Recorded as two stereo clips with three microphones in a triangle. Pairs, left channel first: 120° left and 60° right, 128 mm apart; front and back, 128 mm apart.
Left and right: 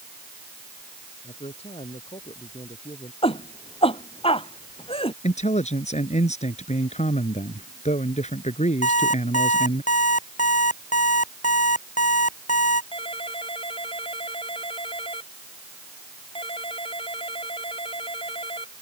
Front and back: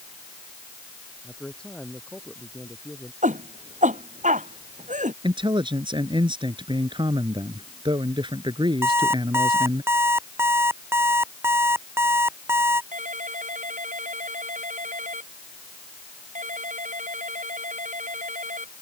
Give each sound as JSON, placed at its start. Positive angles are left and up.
{"t": 1.2, "sound": "a man speaking", "azimuth_deg": 85}
{"t": 3.2, "sound": "a shout", "azimuth_deg": 165}
{"t": 5.2, "sound": "a man speaking", "azimuth_deg": 135}
{"t": 8.8, "sound": "an alarm clock", "azimuth_deg": 110}
{"t": 12.9, "sound": "a ringtone", "azimuth_deg": 165}